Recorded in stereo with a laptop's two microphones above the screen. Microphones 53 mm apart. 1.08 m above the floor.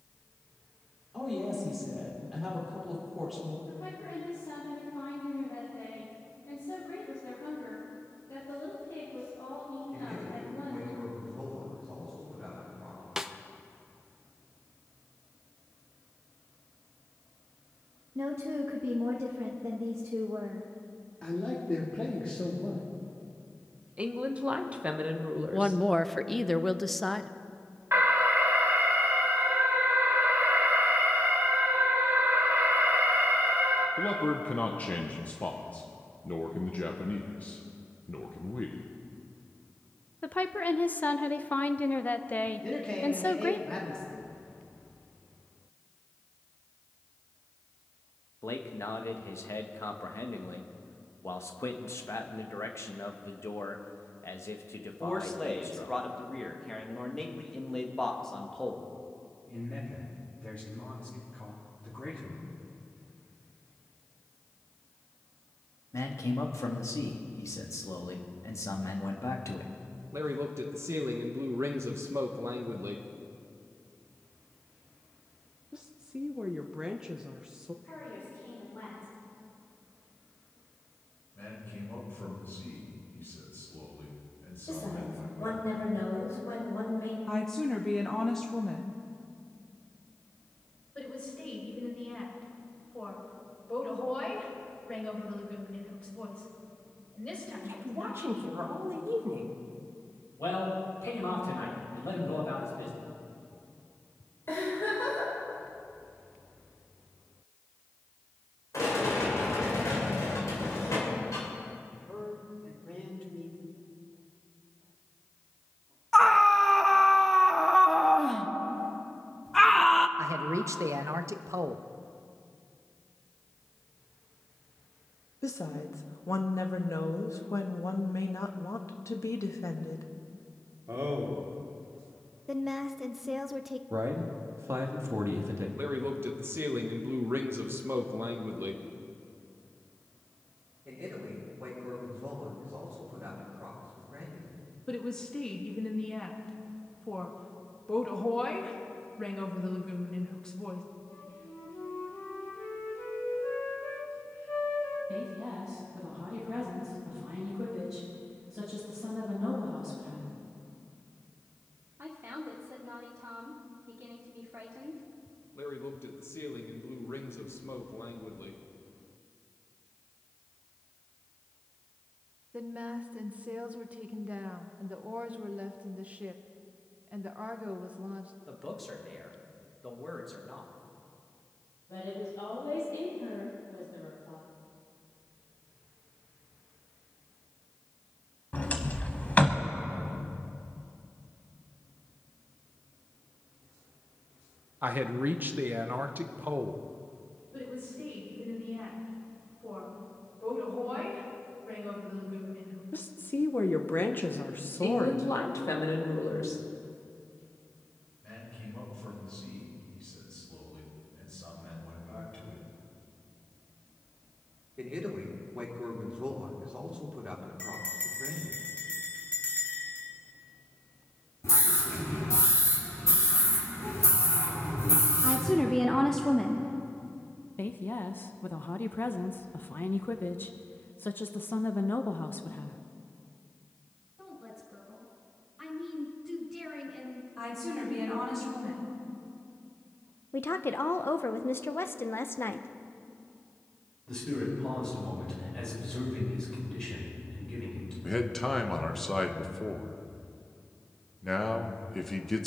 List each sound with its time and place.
1.1 s a woman speaking: 5° right (ahead or behind), 3 m
3.7 s a woman speaking: 75° left (ahead or behind), 3 m
9.9 s a man speaking: 5° left (ahead or behind), 5.5 m
13.2 s a snare drum: 10° right (ahead or behind), 0.7 m
18.1 s a woman speaking: 60° right (ahead or behind), 1.0 m
21.2 s a man speaking: 25° left (ahead or behind), 2.0 m
24.0 s a woman speaking: 25° right (ahead or behind), 0.8 m
25.5 s a woman speaking: 5° left (ahead or behind), 0.6 m
27.9 s an alarm: 55° right (ahead or behind), 2.5 m
34.0 s a man speaking: 30° left (ahead or behind), 0.9 m
40.2 s a woman speaking: 35° left (ahead or behind), 0.7 m
42.6 s a man speaking: 15° left (ahead or behind), 1.7 m
48.4 s a man speaking: 60° left (ahead or behind), 0.9 m
55.0 s a man speaking: 10° left (ahead or behind), 1.2 m
59.5 s a man speaking: 25° left (ahead or behind), 2.5 m
65.9 s a man speaking: 75° left (ahead or behind), 1.5 m
70.1 s a man speaking: 60° right (ahead or behind), 0.9 m
75.7 s a woman speaking: 15° right (ahead or behind), 0.7 m
77.8 s a woman speaking: 45° left (ahead or behind), 4.5 m
81.3 s a man speaking: 40° left (ahead or behind), 4 m
84.7 s a woman speaking: 70° left (ahead or behind), 4 m
87.3 s a woman speaking: 10° left (ahead or behind), 0.8 m
91.0 s a woman speaking: 25° left (ahead or behind), 4.5 m
97.5 s a woman speaking: 55° right (ahead or behind), 1.5 m
100.4 s a man speaking: 75° left (ahead or behind), 4.5 m
104.5 s a giggle: 50° left (ahead or behind), 5 m
108.7 s a rattle: 85° left, 3.5 m
111.9 s a man speaking: 25° left (ahead or behind), 4.5 m
116.1 s a scream: 5° left (ahead or behind), 0.6 m
120.2 s a man speaking: 70° right (ahead or behind), 0.7 m
125.4 s a woman speaking: 85° left, 1.0 m
130.9 s a man speaking: 65° right (ahead or behind), 2.5 m
132.5 s a woman speaking: 5° right (ahead or behind), 0.5 m
133.9 s a man speaking: 65° right (ahead or behind), 1.4 m
135.8 s a man speaking: 50° right (ahead or behind), 1.3 m
140.8 s a man speaking: 30° right (ahead or behind), 4 m
144.9 s a woman speaking: 15° left (ahead or behind), 1.3 m
151.1 s a flute: 55° left (ahead or behind), 2.5 m
155.1 s a woman speaking: 10° right (ahead or behind), 4 m
162.0 s a woman speaking: 45° right (ahead or behind), 2 m
165.6 s a man speaking: 55° left (ahead or behind), 1.3 m
172.5 s a woman speaking: 25° right (ahead or behind), 1.0 m
178.5 s a man speaking: centre (ahead or behind), 1.3 m
181.9 s a woman speaking: 85° left, 6.5 m
188.5 s a sliding door: 30° left (ahead or behind), 1.0 m
194.8 s a man speaking: 40° right (ahead or behind), 0.6 m
197.5 s a woman speaking: 35° left (ahead or behind), 4 m
202.9 s a woman speaking: 40° left (ahead or behind), 0.8 m
204.8 s a woman speaking: 75° left (ahead or behind), 1.6 m
208.2 s a man speaking: 15° left (ahead or behind), 6 m
214.8 s a man speaking: 20° right (ahead or behind), 2.5 m
217.6 s a bell: 30° left (ahead or behind), 2.5 m
221.4 s a scream: 80° left, 6 m
225.2 s a woman speaking: 10° left (ahead or behind), 0.7 m
227.6 s a woman speaking: 40° left (ahead or behind), 0.7 m
234.2 s a woman speaking: 5° right (ahead or behind), 4.5 m
237.4 s a woman speaking: centre (ahead or behind), 4 m
240.3 s a woman speaking: 50° left (ahead or behind), 0.6 m
244.1 s a man speaking: 15° left (ahead or behind), 4 m
248.0 s a man speaking: 5° left (ahead or behind), 0.8 m